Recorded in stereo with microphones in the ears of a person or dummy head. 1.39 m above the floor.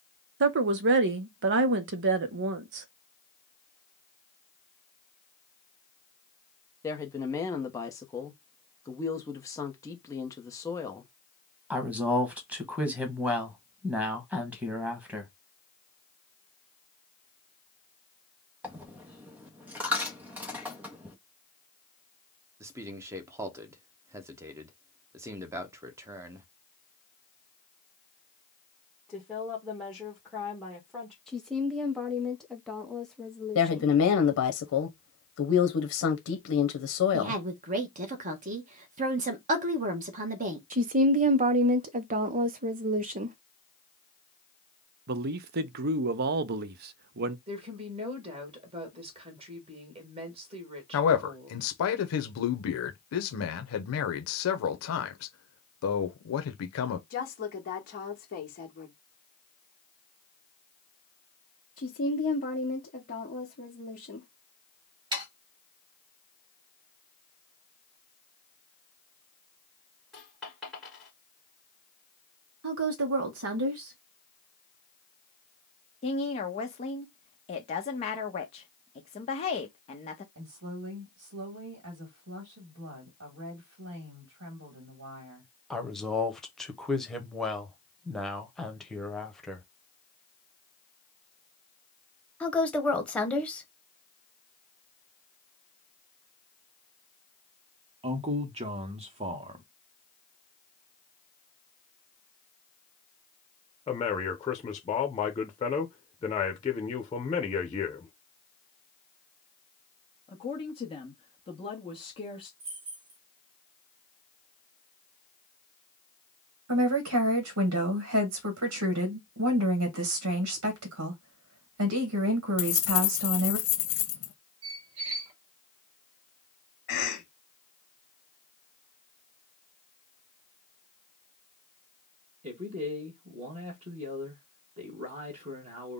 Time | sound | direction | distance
0.4 | a woman speaking | 60° right (ahead or behind) | 0.6 m
6.8 | a woman speaking | 15° left (ahead or behind) | 0.8 m
11.7 | a woman speaking | 5° right (ahead or behind) | 1.1 m
18.6 | a dropped coin | 10° right (ahead or behind) | 0.7 m
22.6 | a man speaking | 15° right (ahead or behind) | 0.6 m
29.1 | a woman speaking | centre (ahead or behind) | 1.1 m
31.3 | a woman speaking | centre (ahead or behind) | 0.7 m
33.5 | a woman speaking | 75° left (ahead or behind) | 0.8 m
37.1 | a woman speaking | 40° right (ahead or behind) | 0.9 m
40.7 | a woman speaking | 35° right (ahead or behind) | 0.5 m
45.1 | a man speaking | 50° right (ahead or behind) | 0.5 m
47.5 | a woman speaking | 30° right (ahead or behind) | 1.5 m
50.9 | a man speaking | 75° left (ahead or behind) | 0.7 m
57.1 | a woman speaking | 40° left (ahead or behind) | 1.3 m
61.8 | a woman speaking | 40° left (ahead or behind) | 1.2 m
65.1 | sawing | 25° right (ahead or behind) | 1.5 m
70.1 | a dropped coin | centre (ahead or behind) | 1.6 m
72.6 | a woman speaking | 75° right (ahead or behind) | 0.8 m
76.0 | a woman speaking | 30° left (ahead or behind) | 0.9 m
80.3 | a woman speaking | 65° right (ahead or behind) | 1.8 m
85.7 | a woman speaking | 5° left (ahead or behind) | 0.8 m
92.4 | a woman speaking | 5° left (ahead or behind) | 0.8 m
98.0 | a man speaking | 30° right (ahead or behind) | 0.7 m
103.9 | a man speaking | 25° left (ahead or behind) | 0.6 m
110.3 | a woman speaking | 25° left (ahead or behind) | 1.1 m
112.6 | keys jangling | 30° right (ahead or behind) | 0.9 m
116.7 | a woman speaking | 85° right | 1.2 m
122.6 | keys jangling | 70° left (ahead or behind) | 1.0 m
124.6 | a squeak | 35° right (ahead or behind) | 1.6 m
126.9 | a cough | 50° left (ahead or behind) | 1.5 m
132.4 | a man speaking | 35° right (ahead or behind) | 1.2 m